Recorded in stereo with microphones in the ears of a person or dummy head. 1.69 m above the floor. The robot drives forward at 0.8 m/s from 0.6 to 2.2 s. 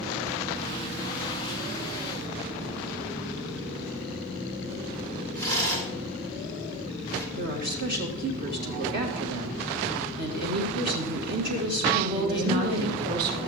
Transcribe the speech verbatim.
There are special keepers to look after them, and any person who injured a small bull does not any person.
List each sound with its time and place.
5.3 s a rattle: 65° right (ahead or behind), 3.5 m
7.4 s a woman speaking: 60° right (ahead or behind), 1.8 m
12.1 s a woman speaking: 55° right (ahead or behind), 5 m